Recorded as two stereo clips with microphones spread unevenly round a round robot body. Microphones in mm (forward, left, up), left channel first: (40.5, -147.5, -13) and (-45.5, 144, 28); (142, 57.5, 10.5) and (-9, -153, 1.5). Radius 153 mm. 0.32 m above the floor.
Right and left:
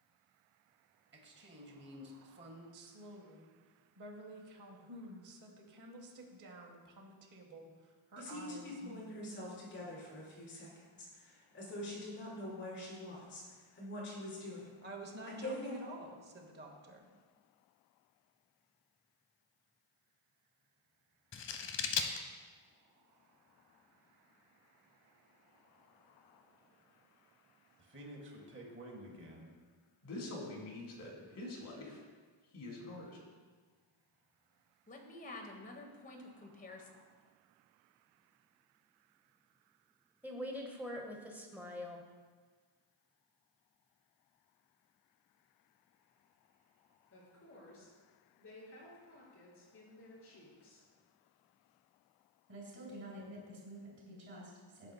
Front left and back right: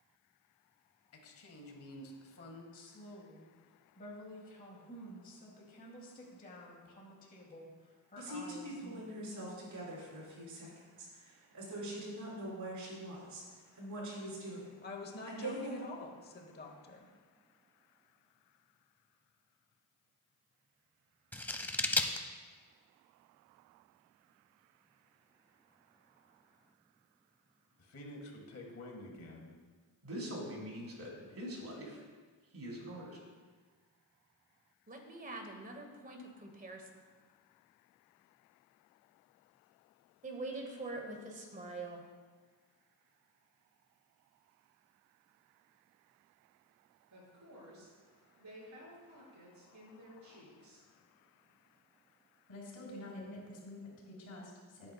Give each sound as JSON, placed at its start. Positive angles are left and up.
{"t": 1.1, "sound": "a man speaking", "azimuth_deg": 55, "distance_m": 1.7}
{"t": 2.7, "sound": "a woman speaking", "azimuth_deg": 110, "distance_m": 1.8}
{"t": 8.2, "sound": "a woman speaking", "azimuth_deg": -125, "distance_m": 4.0}
{"t": 14.8, "sound": "a woman speaking", "azimuth_deg": 65, "distance_m": 1.3}
{"t": 21.3, "sound": "scissors", "azimuth_deg": -30, "distance_m": 0.8}
{"t": 27.8, "sound": "a man speaking", "azimuth_deg": 55, "distance_m": 1.7}
{"t": 30.0, "sound": "a man speaking", "azimuth_deg": -105, "distance_m": 3.0}
{"t": 34.9, "sound": "a woman speaking", "azimuth_deg": -100, "distance_m": 1.3}
{"t": 40.2, "sound": "a woman speaking", "azimuth_deg": -160, "distance_m": 1.1}
{"t": 47.1, "sound": "a woman speaking", "azimuth_deg": -120, "distance_m": 4.5}
{"t": 52.5, "sound": "a woman speaking", "azimuth_deg": 50, "distance_m": 3.5}